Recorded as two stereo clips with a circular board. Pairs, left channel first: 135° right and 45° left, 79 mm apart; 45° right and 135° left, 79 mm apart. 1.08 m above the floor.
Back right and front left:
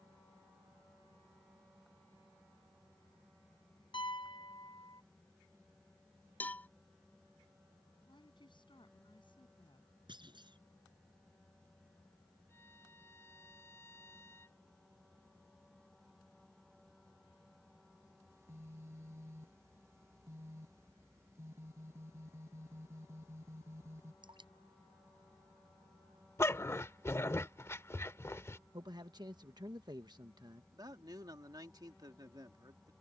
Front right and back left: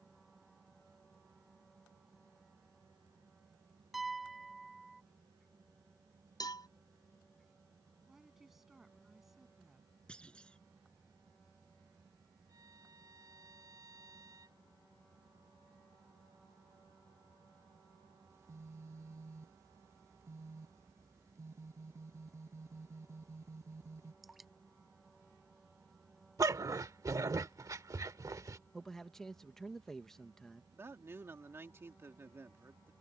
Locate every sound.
3.9 s a piano: 135° right
6.4 s a cowbell: 70° right
8.1 s a woman speaking: 140° right
10.1 s a clunk: 30° left
12.5 s a violin: 170° left
18.3 s a phone buzzing: 90° left
24.2 s dripping: 45° left
26.4 s a dog barking: 175° left
28.7 s a man speaking: 40° left
30.7 s a man speaking: 75° left